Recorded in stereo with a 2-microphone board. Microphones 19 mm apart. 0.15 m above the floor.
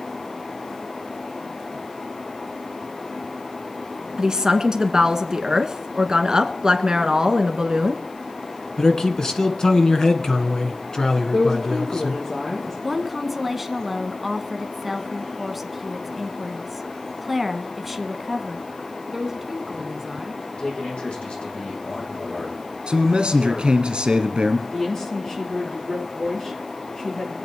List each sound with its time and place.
4.2 s a woman speaking: 35° right (ahead or behind), 1.5 m
8.8 s a man speaking: 35° left (ahead or behind), 1.5 m
11.3 s a woman speaking: 20° left (ahead or behind), 4.5 m
12.8 s a woman speaking: 10° right (ahead or behind), 1.0 m
19.1 s a woman speaking: 20° right (ahead or behind), 1.6 m
20.5 s a man speaking: 70° left (ahead or behind), 6 m
22.9 s a man speaking: 60° right (ahead or behind), 2 m
24.7 s a woman speaking: 25° left (ahead or behind), 3.5 m